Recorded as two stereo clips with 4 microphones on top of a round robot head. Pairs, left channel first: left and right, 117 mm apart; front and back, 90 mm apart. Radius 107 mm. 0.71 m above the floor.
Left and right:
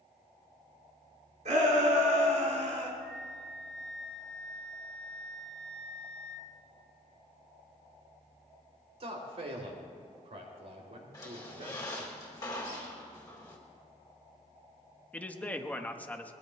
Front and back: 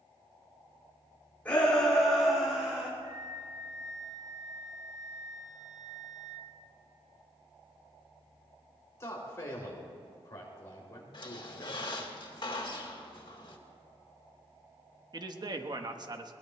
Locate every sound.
1.4 s a shout: 75° right, 2.5 m; by 2.9 s 100° right, 4 m
3.0 s a flute: 170° left, 2 m
9.0 s a man speaking: 60° right, 2.5 m
11.1 s a squeak: 25° left, 2.5 m
15.1 s a man speaking: 165° left, 1.3 m